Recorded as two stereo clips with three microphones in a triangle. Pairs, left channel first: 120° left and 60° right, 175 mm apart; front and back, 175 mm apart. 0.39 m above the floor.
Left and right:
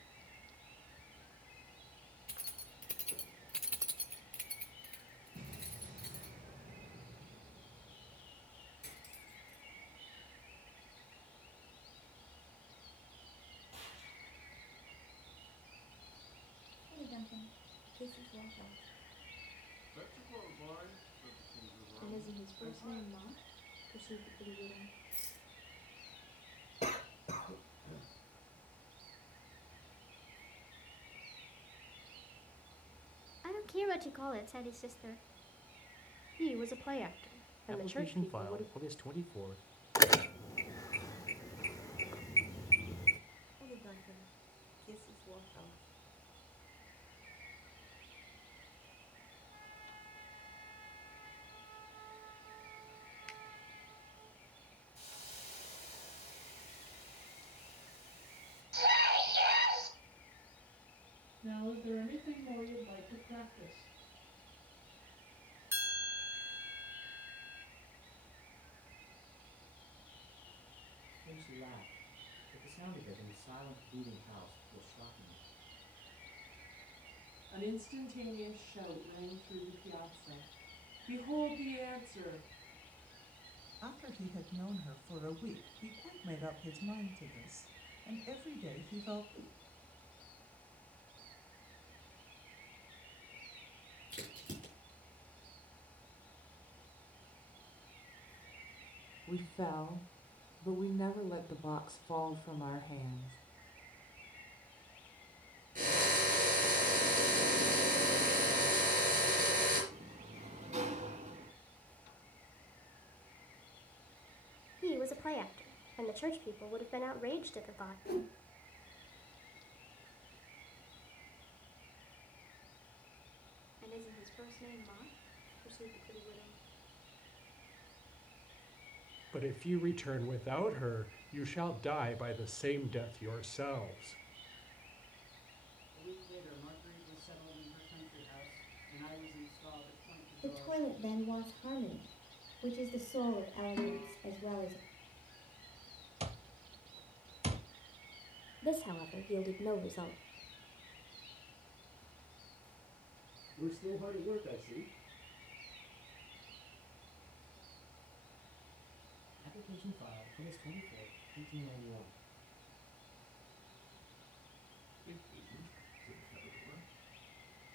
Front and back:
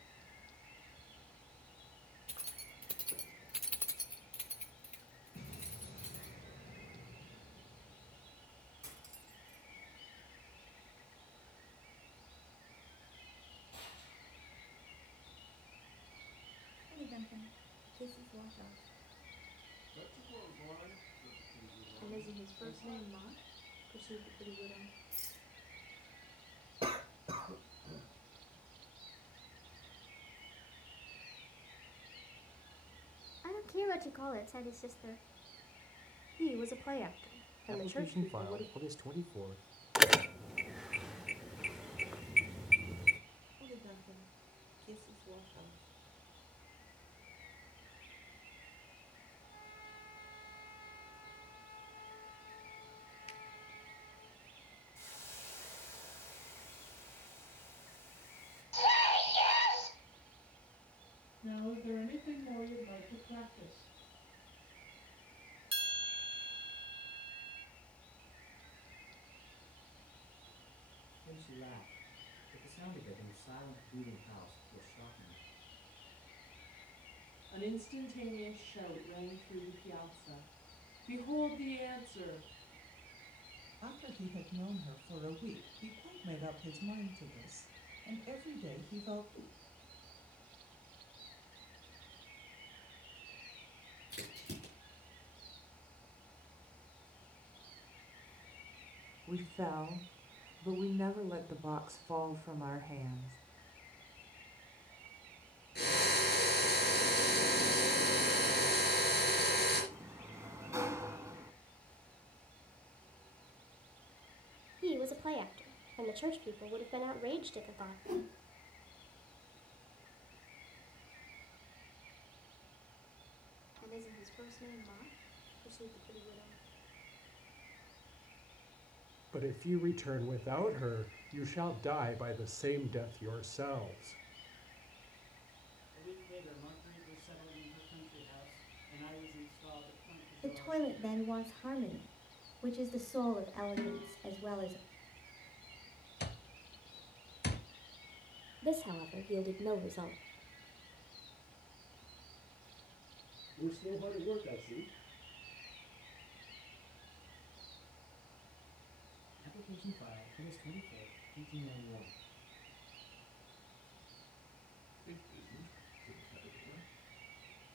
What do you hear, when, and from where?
2.3 s keys jangling: 135° left, 1.4 m; by 6.3 s 45° right, 2.5 m
5.3 s an explosion: 25° right, 3.5 m
8.8 s cutlery clinking: 110° left, 2.5 m
13.7 s a gunshot: 5° right, 3.5 m
16.9 s a woman speaking: 145° left, 2.0 m
19.9 s a man speaking: 40° left, 4 m
22.0 s a woman speaking: 100° left, 1.4 m
25.1 s a rattle: 105° left, 3 m
26.8 s a cough: 140° left, 1.6 m
33.4 s a woman speaking: 30° left, 0.8 m
36.4 s a woman speaking: 45° left, 0.8 m
37.7 s a man speaking: 170° right, 0.8 m
40.0 s an alarm: 95° left, 0.5 m
43.6 s a woman speaking: 170° right, 1.3 m
49.4 s a trumpet: 15° right, 3.5 m
53.3 s a finger snap: 35° left, 1.0 m
55.0 s a hiss: 70° left, 3 m
58.7 s a scream: 50° right, 3.5 m
61.4 s a woman speaking: 30° right, 5.5 m
65.7 s a bell: 130° right, 1.4 m
71.2 s a man speaking: 15° right, 5.5 m
77.5 s a woman speaking: 25° right, 4.5 m
83.8 s a woman speaking: 130° right, 2.0 m
89.3 s a whoosh: 15° left, 4 m
94.1 s a crack: 20° right, 6 m
99.3 s a woman speaking: 130° left, 1.1 m
105.8 s a drill: 20° right, 3.5 m
109.9 s a sliding door: 105° right, 0.7 m
114.8 s a woman speaking: straight behind, 1.0 m
118.0 s a whoosh: 140° left, 1.7 m
123.8 s a woman speaking: 45° left, 1.4 m
129.3 s a woman speaking: 160° right, 0.9 m
136.0 s a man speaking: 55° left, 3.5 m
140.4 s a woman speaking: 90° left, 1.5 m
143.8 s a snare drum: 165° right, 1.9 m
146.2 s an alarm clock: 5° right, 0.7 m
148.6 s a woman speaking: 155° left, 0.9 m
153.6 s a man speaking: 15° left, 4.5 m
159.4 s a man speaking: 15° right, 4 m
165.1 s a man speaking: 5° left, 4.5 m